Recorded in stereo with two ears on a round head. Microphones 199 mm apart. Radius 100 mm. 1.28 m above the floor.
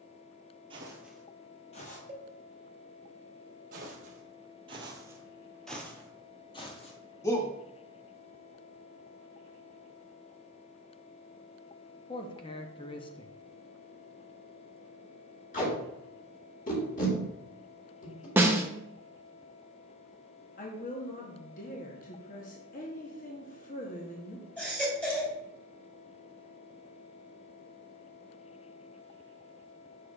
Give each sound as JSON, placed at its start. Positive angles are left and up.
{"t": 0.7, "sound": "footsteps", "side_deg": -25, "distance_m": 1.4}
{"t": 2.1, "sound": "a cowbell", "side_deg": -25, "distance_m": 0.7}
{"t": 3.7, "sound": "footsteps", "side_deg": -40, "distance_m": 1.7}
{"t": 7.2, "sound": "a shout", "side_deg": 15, "distance_m": 1.0}
{"t": 12.1, "sound": "a man speaking", "side_deg": 25, "distance_m": 0.7}
{"t": 15.5, "sound": "tape being pulled", "side_deg": 40, "distance_m": 2.0}
{"t": 18.4, "sound": "a snare drum", "side_deg": -10, "distance_m": 0.8}
{"t": 20.6, "sound": "a woman speaking", "side_deg": 35, "distance_m": 0.9}
{"t": 24.6, "sound": "a baby crying", "side_deg": 5, "distance_m": 2.5}